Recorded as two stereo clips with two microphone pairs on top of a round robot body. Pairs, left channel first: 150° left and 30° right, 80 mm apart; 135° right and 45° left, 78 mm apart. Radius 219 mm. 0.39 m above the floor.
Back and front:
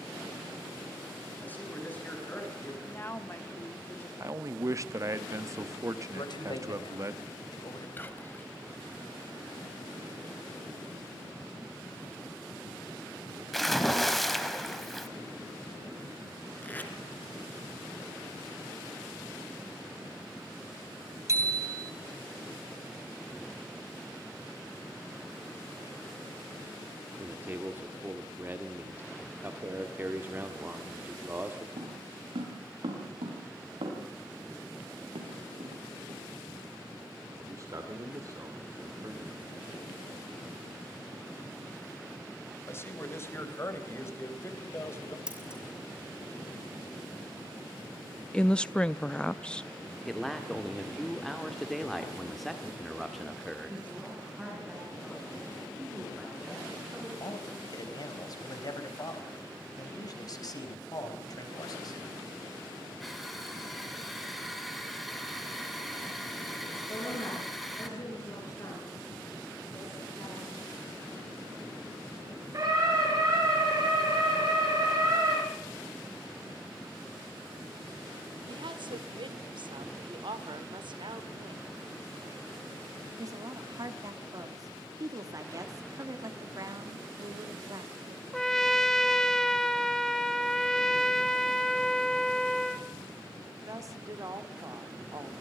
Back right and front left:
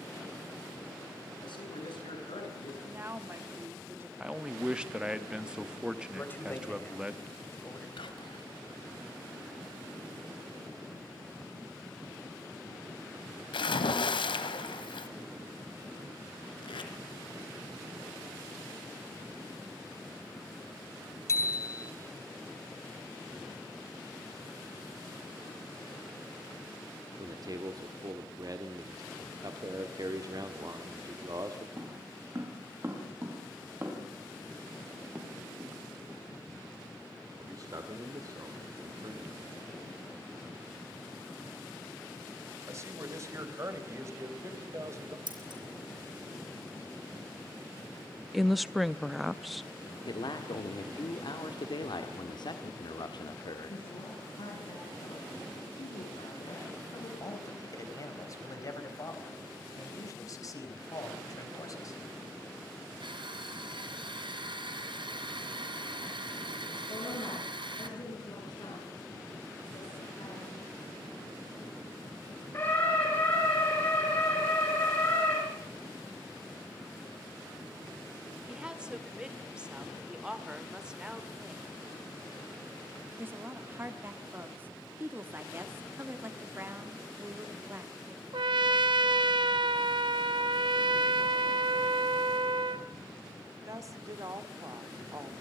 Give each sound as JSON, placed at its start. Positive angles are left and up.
{"t": 1.4, "sound": "a man speaking", "azimuth_deg": -140, "distance_m": 8.0}
{"t": 2.9, "sound": "a woman speaking", "azimuth_deg": 100, "distance_m": 1.9}
{"t": 4.2, "sound": "a man speaking", "azimuth_deg": -10, "distance_m": 1.5}
{"t": 6.1, "sound": "a man speaking", "azimuth_deg": 160, "distance_m": 4.0}
{"t": 8.0, "sound": "whispering", "azimuth_deg": -145, "distance_m": 3.5}
{"t": 13.5, "sound": "a splash", "azimuth_deg": -120, "distance_m": 1.4}
{"t": 16.6, "sound": "tape being pulled", "azimuth_deg": -140, "distance_m": 3.5}
{"t": 21.3, "sound": "a bicycle bell", "azimuth_deg": -80, "distance_m": 3.0}
{"t": 27.2, "sound": "a man speaking", "azimuth_deg": 35, "distance_m": 1.8}
{"t": 31.8, "sound": "footsteps", "azimuth_deg": -10, "distance_m": 7.0}
{"t": 37.4, "sound": "a man speaking", "azimuth_deg": 20, "distance_m": 2.5}
{"t": 42.7, "sound": "a man speaking", "azimuth_deg": 95, "distance_m": 3.5}
{"t": 45.3, "sound": "scissors", "azimuth_deg": 50, "distance_m": 6.0}
{"t": 48.3, "sound": "a woman speaking", "azimuth_deg": 115, "distance_m": 0.8}
{"t": 50.0, "sound": "a man speaking", "azimuth_deg": -125, "distance_m": 1.8}
{"t": 53.7, "sound": "a woman speaking", "azimuth_deg": -110, "distance_m": 6.0}
{"t": 57.2, "sound": "a man speaking", "azimuth_deg": -175, "distance_m": 4.5}
{"t": 63.0, "sound": "crushing", "azimuth_deg": 60, "distance_m": 2.0}
{"t": 66.9, "sound": "a woman speaking", "azimuth_deg": -165, "distance_m": 8.0}
{"t": 72.5, "sound": "a scream", "azimuth_deg": -75, "distance_m": 7.0}
{"t": 78.5, "sound": "a woman speaking", "azimuth_deg": -30, "distance_m": 2.0}
{"t": 83.2, "sound": "a woman speaking", "azimuth_deg": 0, "distance_m": 1.8}
{"t": 88.3, "sound": "a trumpet", "azimuth_deg": 65, "distance_m": 0.8}
{"t": 93.7, "sound": "a woman speaking", "azimuth_deg": 15, "distance_m": 1.9}